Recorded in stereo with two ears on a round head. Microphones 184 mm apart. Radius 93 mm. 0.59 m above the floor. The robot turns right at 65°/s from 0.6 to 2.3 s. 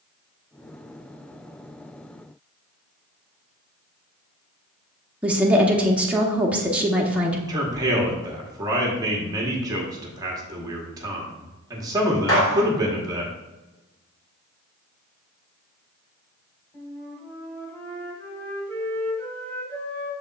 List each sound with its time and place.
5.2 s a woman speaking: 5° right (ahead or behind), 0.9 m
7.5 s a man speaking: 15° right (ahead or behind), 1.2 m
12.3 s a gunshot: 65° left (ahead or behind), 3 m
16.7 s a flute: 10° left (ahead or behind), 1.5 m